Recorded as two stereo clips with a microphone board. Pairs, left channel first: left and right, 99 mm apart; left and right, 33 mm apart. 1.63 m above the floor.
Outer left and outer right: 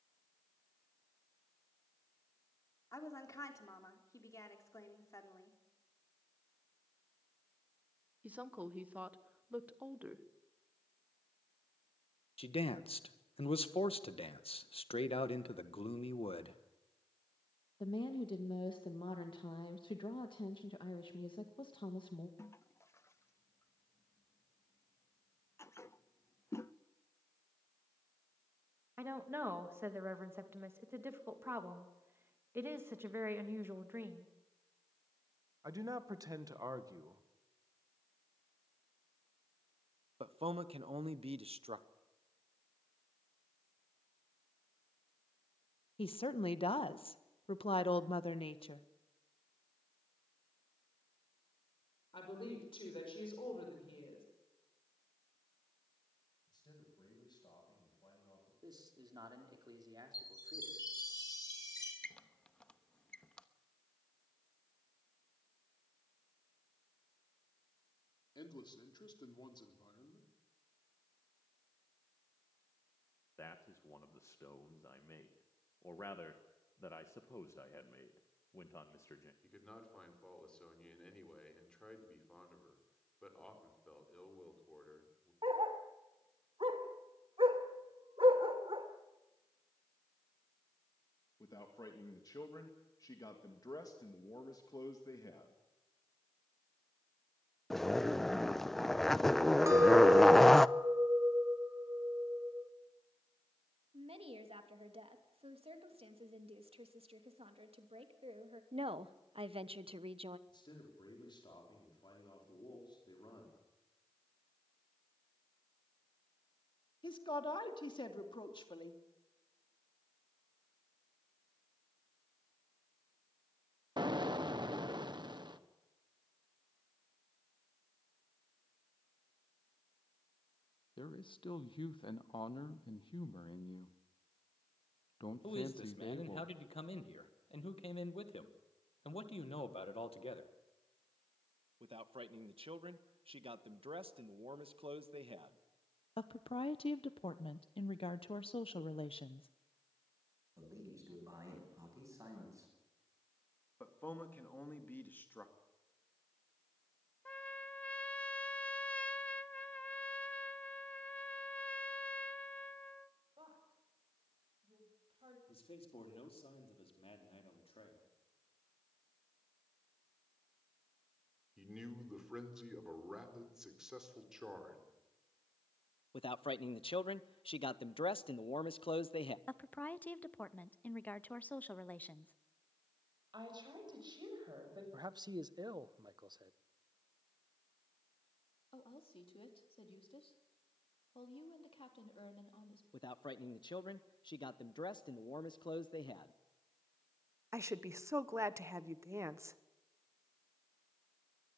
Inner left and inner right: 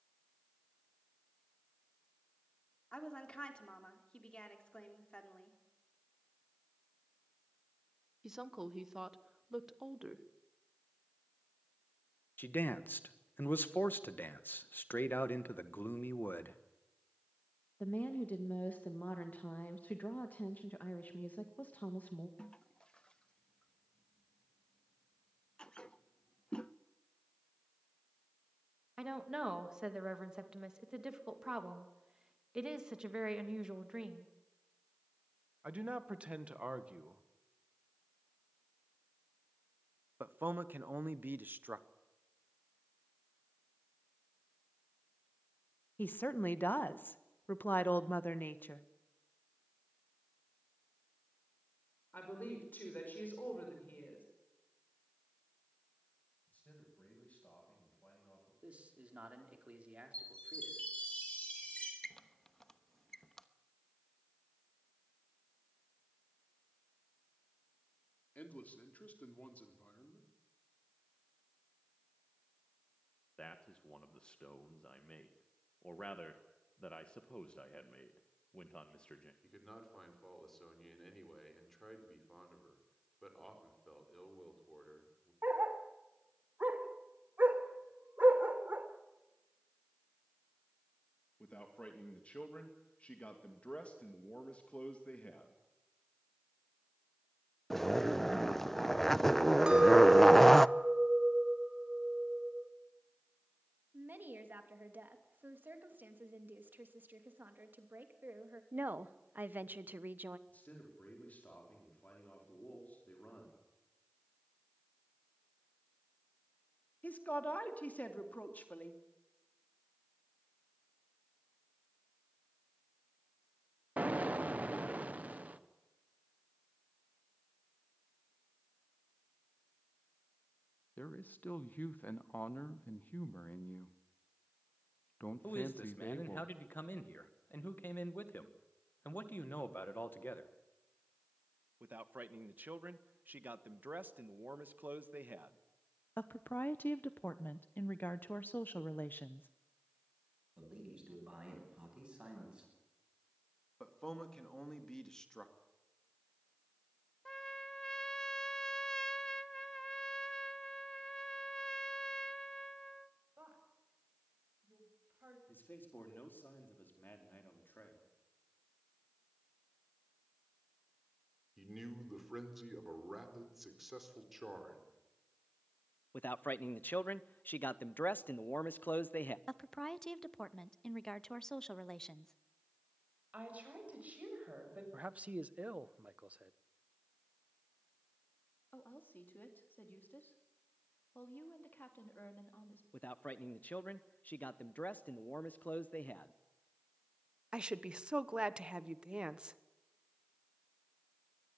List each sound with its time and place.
2.9 s a woman speaking: 35° left (ahead or behind), 3.5 m
8.2 s a woman speaking: 15° right (ahead or behind), 1.4 m
12.4 s a man speaking: 75° left (ahead or behind), 1.4 m
17.8 s a woman speaking: 55° left (ahead or behind), 1.7 m
22.4 s a toilet flushing: 30° left (ahead or behind), 0.6 m
29.0 s a woman speaking: 25° right (ahead or behind), 2.5 m
35.6 s a man speaking: 35° right (ahead or behind), 1.7 m
40.2 s a man speaking: 80° right, 1.0 m
46.0 s a woman speaking: 70° left (ahead or behind), 1.2 m
52.1 s a woman speaking: 60° left (ahead or behind), 5.5 m
56.5 s a man speaking: 50° left (ahead or behind), 8.5 m
58.6 s a man speaking: 45° right (ahead or behind), 4.5 m
60.1 s a chime: 40° left (ahead or behind), 8.5 m
62.0 s a squeak: 10° left (ahead or behind), 1.0 m
68.3 s a man speaking: 50° left (ahead or behind), 3.5 m
73.4 s a man speaking: 30° left (ahead or behind), 1.5 m
79.4 s a man speaking: 10° left (ahead or behind), 4.5 m
85.4 s a dog barking: 65° right (ahead or behind), 2.5 m
91.4 s a man speaking: 40° left (ahead or behind), 2.5 m
97.7 s a zipper: 5° left (ahead or behind), 0.6 m
99.7 s a clink: 30° right (ahead or behind), 1.8 m
103.9 s a woman speaking: 80° right, 3 m
108.7 s a woman speaking: 70° right (ahead or behind), 1.1 m
110.5 s a man speaking: 50° left (ahead or behind), 5 m
117.0 s a woman speaking: 55° left (ahead or behind), 2.5 m
124.0 s an explosion: 50° right (ahead or behind), 1.2 m
131.0 s a man speaking: 60° left (ahead or behind), 1.3 m
135.4 s a man speaking: 85° left, 1.8 m
141.8 s a man speaking: 70° right (ahead or behind), 1.4 m
146.2 s a woman speaking: 70° left (ahead or behind), 0.8 m
150.6 s a man speaking: 35° right (ahead or behind), 10 m
153.8 s a man speaking: 20° left (ahead or behind), 2.5 m
157.2 s a trumpet: 15° left (ahead or behind), 0.7 m
163.4 s a woman speaking: 65° right (ahead or behind), 7.5 m
165.5 s a man speaking: 80° left, 4.5 m
171.6 s a man speaking: 5° right (ahead or behind), 4 m
176.1 s a man speaking: 65° left (ahead or behind), 0.8 m
179.5 s a woman speaking: 15° left (ahead or behind), 0.8 m
183.3 s a woman speaking: 50° right (ahead or behind), 6.5 m
184.9 s a man speaking: 45° right (ahead or behind), 0.9 m
188.7 s a woman speaking: 70° left (ahead or behind), 3 m
192.9 s a man speaking: 50° left (ahead or behind), 0.7 m
197.5 s a woman speaking: 30° right (ahead or behind), 1.1 m